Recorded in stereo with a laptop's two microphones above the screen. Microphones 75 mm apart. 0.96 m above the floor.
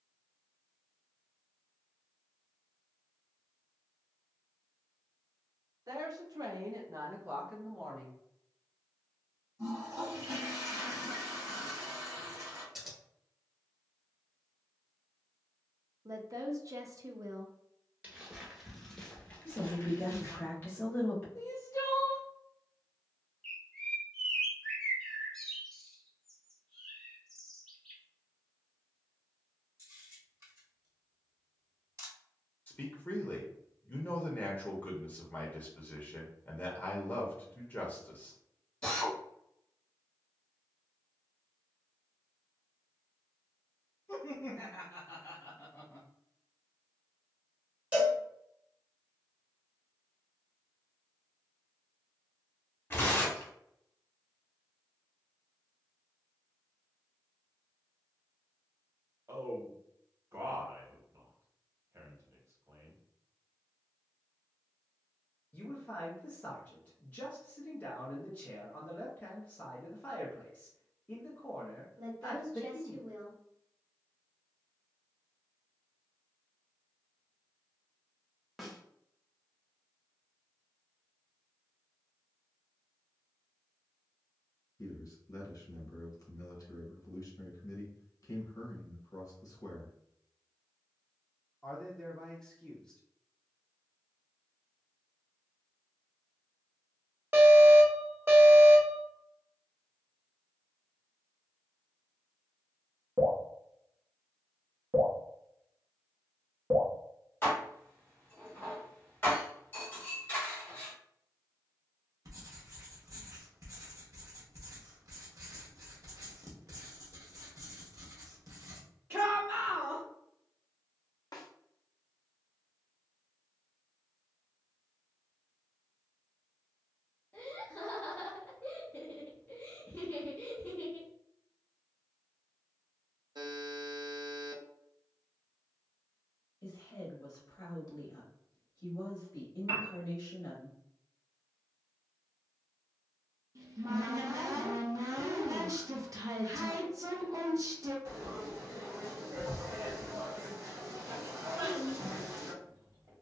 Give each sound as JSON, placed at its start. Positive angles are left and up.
{"t": 5.9, "sound": "a woman speaking", "side_deg": -60, "distance_m": 0.9}
{"t": 9.6, "sound": "a toilet flushing", "side_deg": -40, "distance_m": 1.2}
{"t": 12.8, "sound": "scissors", "side_deg": -5, "distance_m": 0.8}
{"t": 16.1, "sound": "a woman speaking", "side_deg": -50, "distance_m": 0.6}
{"t": 18.0, "sound": "footsteps", "side_deg": -20, "distance_m": 1.0}
{"t": 19.4, "sound": "a woman speaking", "side_deg": 30, "distance_m": 0.7}
{"t": 21.4, "sound": "crying", "side_deg": 45, "distance_m": 0.6}
{"t": 23.4, "sound": "a bird", "side_deg": 5, "distance_m": 0.8}
{"t": 29.8, "sound": "a camera shutter", "side_deg": -45, "distance_m": 1.4}
{"t": 32.7, "sound": "a man speaking", "side_deg": 25, "distance_m": 0.7}
{"t": 38.8, "sound": "a drill", "side_deg": 15, "distance_m": 0.9}
{"t": 44.1, "sound": "laughter", "side_deg": 30, "distance_m": 1.4}
{"t": 47.9, "sound": "a cowbell", "side_deg": -20, "distance_m": 0.9}
{"t": 52.9, "sound": "tearing paper", "side_deg": 30, "distance_m": 1.0}
{"t": 59.3, "sound": "a man speaking", "side_deg": -45, "distance_m": 1.1}
{"t": 65.5, "sound": "a man speaking", "side_deg": 25, "distance_m": 0.6}
{"t": 72.0, "sound": "a woman speaking", "side_deg": -65, "distance_m": 0.9}
{"t": 78.6, "sound": "a snare drum", "side_deg": 0, "distance_m": 0.5}
{"t": 84.8, "sound": "a man speaking", "side_deg": 55, "distance_m": 1.1}
{"t": 91.6, "sound": "a man speaking", "side_deg": 10, "distance_m": 0.7}
{"t": 97.3, "sound": "an alarm", "side_deg": -35, "distance_m": 0.8}
{"t": 103.2, "sound": "dripping", "side_deg": -75, "distance_m": 0.8}
{"t": 107.4, "sound": "dishes clattering", "side_deg": 30, "distance_m": 1.0}
{"t": 112.2, "sound": "writing", "side_deg": -50, "distance_m": 0.7}
{"t": 119.1, "sound": "a shout", "side_deg": -30, "distance_m": 0.9}
{"t": 121.3, "sound": "a snare drum", "side_deg": 65, "distance_m": 0.6}
{"t": 127.3, "sound": "laughter", "side_deg": 25, "distance_m": 0.6}
{"t": 133.3, "sound": "a buzzer", "side_deg": -70, "distance_m": 0.6}
{"t": 136.6, "sound": "a woman speaking", "side_deg": 55, "distance_m": 1.0}
{"t": 139.7, "sound": "a piano", "side_deg": -50, "distance_m": 1.5}
{"t": 143.6, "sound": "a cupboard door", "side_deg": -50, "distance_m": 0.6}
{"t": 148.1, "sound": "frying", "side_deg": -45, "distance_m": 0.9}
{"t": 151.5, "sound": "a child speaking", "side_deg": -70, "distance_m": 1.1}